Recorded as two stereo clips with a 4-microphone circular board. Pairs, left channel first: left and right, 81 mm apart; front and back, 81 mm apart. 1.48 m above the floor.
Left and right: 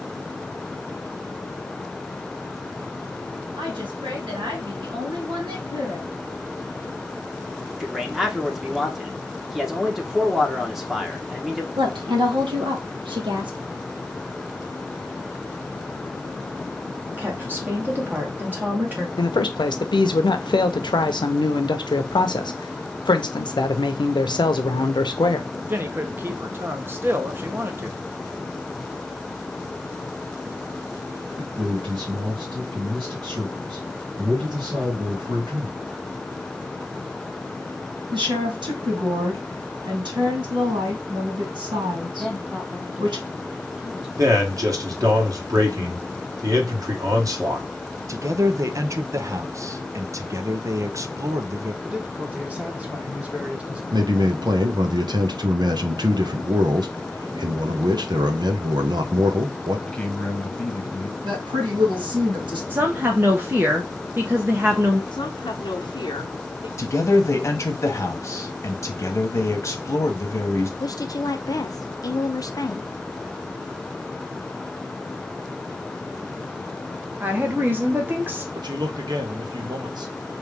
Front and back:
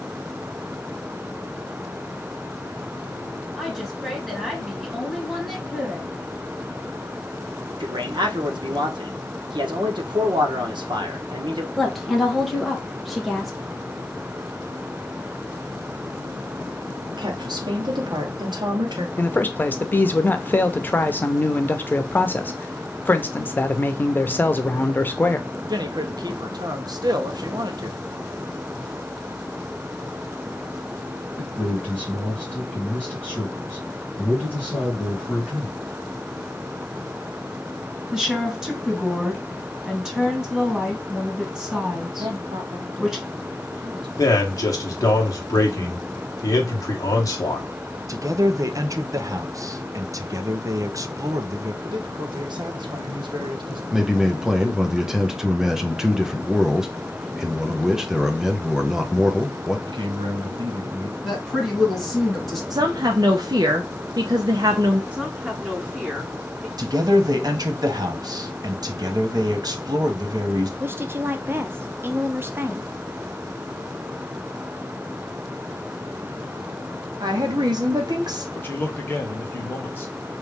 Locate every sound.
3.6 s a woman speaking: 90° right, 2.5 m
7.8 s a man speaking: 175° right, 1.0 m
11.8 s a woman speaking: 90° right, 1.4 m
17.2 s a woman speaking: 155° right, 1.0 m
19.2 s a man speaking: 70° left, 0.7 m
25.7 s a man speaking: 150° right, 0.8 m
31.4 s a man speaking: 80° right, 2 m
38.1 s a woman speaking: 100° right, 3 m
42.2 s a woman speaking: 165° right, 1.7 m
44.2 s a man speaking: 45° right, 1.4 m
48.1 s a man speaking: 135° right, 0.5 m
51.8 s a man speaking: 165° right, 1.2 m
53.9 s a man speaking: 95° right, 0.7 m
59.9 s a man speaking: 165° left, 1.1 m
61.2 s a woman speaking: 90° right, 2.5 m
62.7 s a woman speaking: 150° right, 0.7 m
65.1 s a woman speaking: 105° left, 0.9 m
66.8 s a man speaking: 140° left, 1.0 m
70.8 s a woman speaking: 120° left, 0.7 m
77.2 s a woman speaking: 155° right, 1.0 m
78.5 s a man speaking: 60° right, 1.0 m